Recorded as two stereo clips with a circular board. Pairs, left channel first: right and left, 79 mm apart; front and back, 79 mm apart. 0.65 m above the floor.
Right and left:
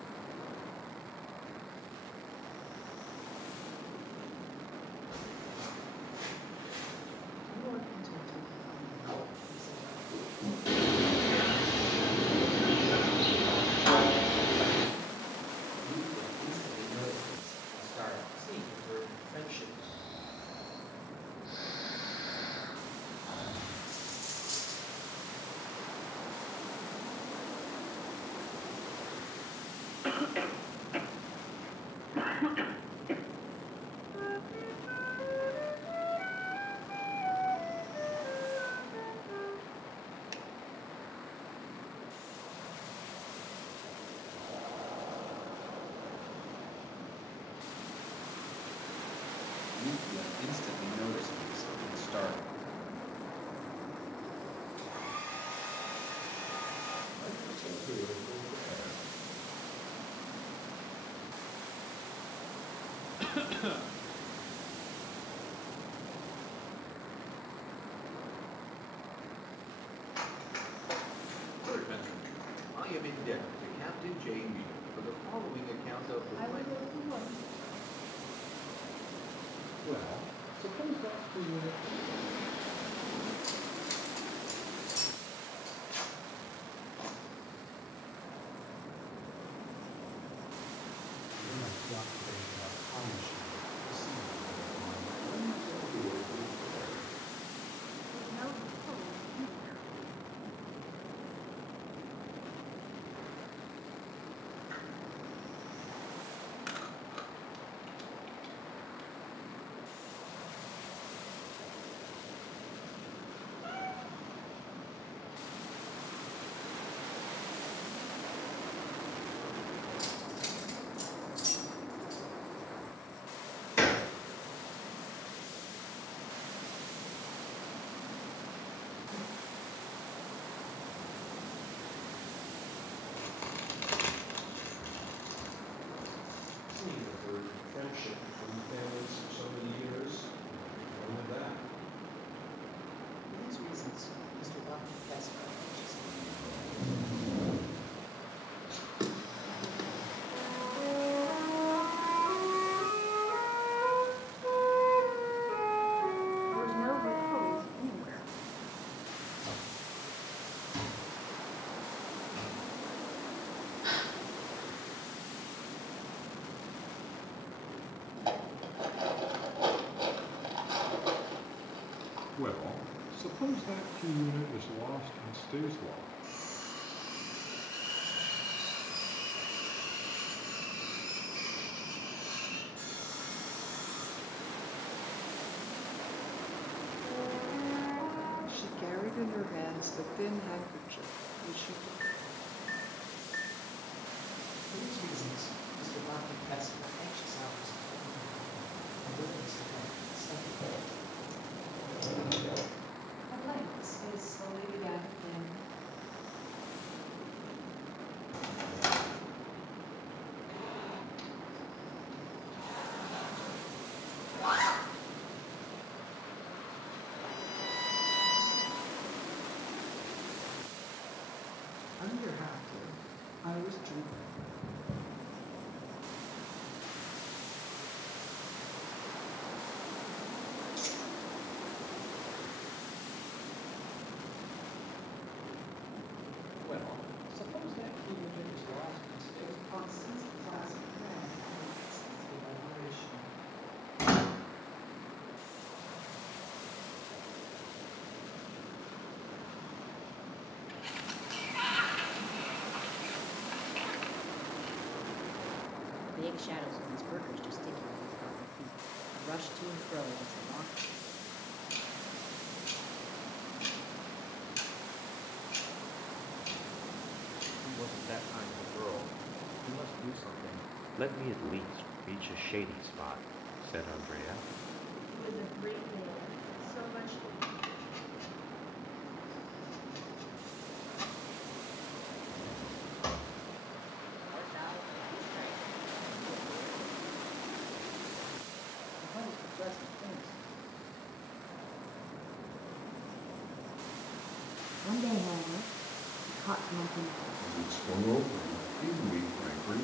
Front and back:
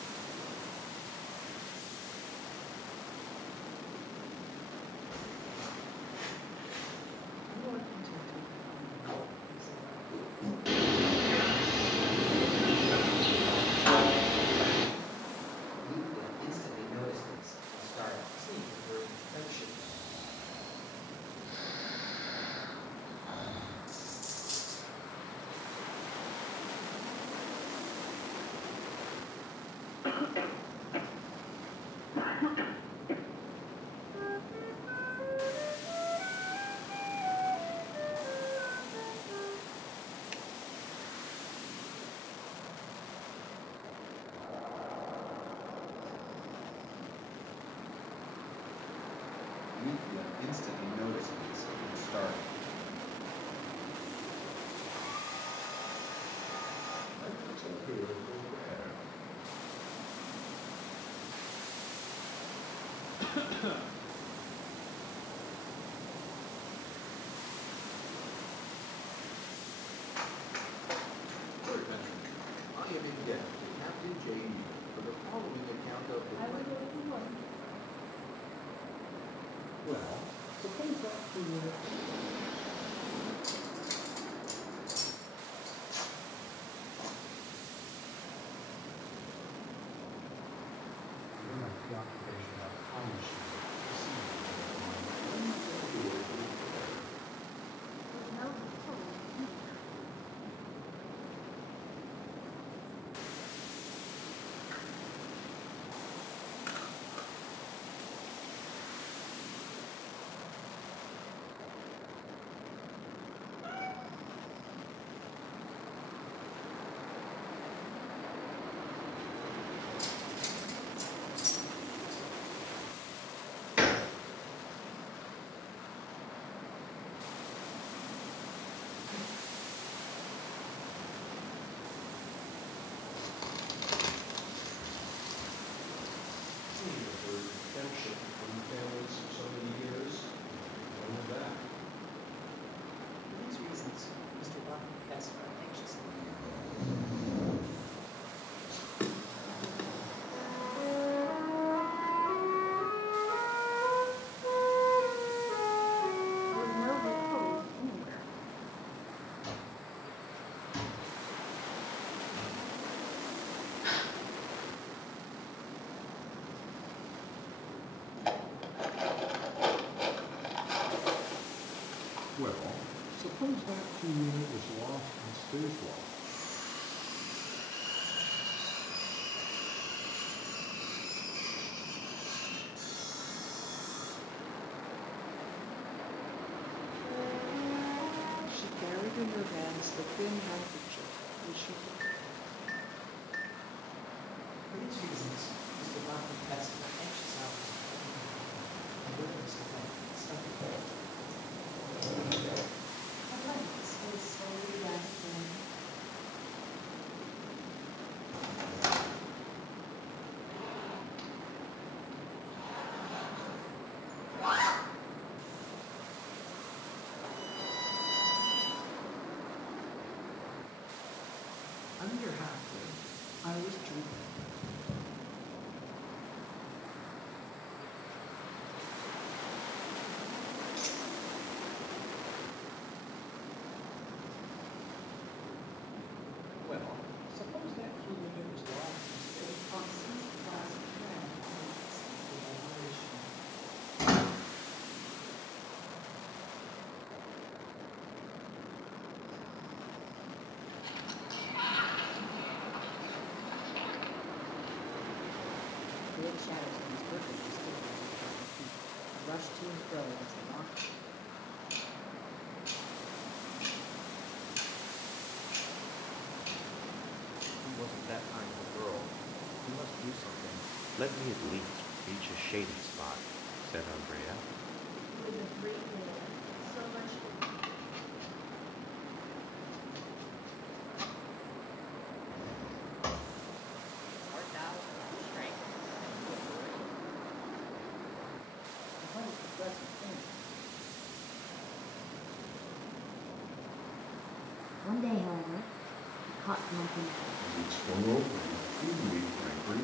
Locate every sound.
5.1 s footsteps: 50° left, 4 m
7.3 s a woman speaking: 110° right, 1.7 m
9.0 s tape being pulled: 65° left, 4 m
10.7 s a bird: 90° right, 2 m
13.9 s a snare drum: 70° right, 1.0 m
15.8 s a man speaking: 30° left, 5 m
18.4 s a man speaking: 20° right, 3 m
19.8 s snoring: 70° right, 1.4 m
23.9 s a dropped coin: 45° left, 4 m
30.0 s a cough: 10° left, 1.1 m
34.1 s a flute: 140° right, 0.6 m
40.3 s a finger snap: 110° left, 0.5 m
44.4 s an explosion: 95° left, 0.8 m
49.8 s a man speaking: 5° right, 1.3 m
54.8 s a hair dryer: 20° right, 3.5 m
57.1 s a man speaking: 70° right, 2.5 m
63.2 s a cough: 10° left, 0.7 m
70.2 s running footsteps: 65° right, 4.5 m; by 72.7 s 105° right, 3.5 m
71.7 s a man speaking: 20° right, 1.4 m
76.3 s a woman speaking: 25° right, 1.8 m
79.8 s a man speaking: 50° left, 1.2 m
81.8 s a bird: 110° right, 1.4 m
83.4 s keys jangling: 45° right, 1.6 m
85.5 s tearing paper: 25° right, 1.2 m
91.4 s a man speaking: 75° right, 4 m
95.2 s a man speaking: straight ahead, 3 m
98.1 s a woman speaking: 15° left, 1.1 m
104.7 s a whoosh: 35° left, 3 m
106.7 s chewing: 5° right, 1.2 m
113.6 s a cat meowing: 60° right, 3.5 m
120.0 s keys jangling: 55° right, 4 m
123.8 s a gunshot: 125° right, 1.2 m
129.1 s a snare drum: 55° left, 5 m
133.2 s a crack: 30° right, 0.7 m
136.7 s a man speaking: 55° left, 2 m
143.3 s a man speaking: 90° right, 1.8 m
146.1 s tape being pulled: 10° left, 2.5 m
149.0 s a running tap: 65° left, 0.7 m
150.3 s a flute: 25° left, 3 m
156.5 s a woman speaking: 15° right, 1.2 m
159.4 s an alarm clock: 55° left, 4.5 m
163.8 s a gasp: 55° left, 2 m
168.2 s dishes clattering: 90° left, 0.9 m
172.4 s a man speaking: 155° right, 1.2 m
176.2 s cutlery clinking: 50° right, 3.5 m
182.8 s sawing: 20° right, 2 m
187.0 s a flute: 75° right, 3 m
188.5 s a woman speaking: 130° right, 0.7 m
192.0 s a microwave: 90° right, 0.6 m
194.7 s a man speaking: 95° right, 3 m
200.6 s dripping: 120° right, 1.7 m
203.3 s a woman speaking: 45° right, 4 m
208.3 s a crack: 135° right, 1.1 m
210.5 s a zipper: 70° right, 5 m
217.3 s a violin: 5° right, 2.5 m
222.0 s a woman speaking: 75° left, 1.8 m
224.1 s knocking: 70° left, 2.5 m
230.8 s a dropped coin: 75° right, 2.5 m
236.6 s a man speaking: 80° right, 2 m
239.7 s a woman speaking: 35° left, 4 m
244.0 s a door slam: 40° right, 3.5 m
250.7 s a sliding door: straight ahead, 0.6 m
256.1 s a man speaking: 5° left, 0.7 m
260.8 s ticking: 125° right, 1.9 m
267.6 s a man speaking: 125° left, 0.7 m
271.0 s a man speaking: 130° left, 0.5 m
275.1 s a woman speaking: 130° right, 1.6 m
277.4 s chopping: 130° right, 0.8 m
282.3 s a drawer: 55° right, 1.5 m
284.3 s a man speaking: 75° left, 0.9 m
289.0 s a man speaking: 5° left, 0.7 m
294.8 s a woman speaking: 115° left, 1.2 m
297.4 s a man speaking: 120° right, 1.3 m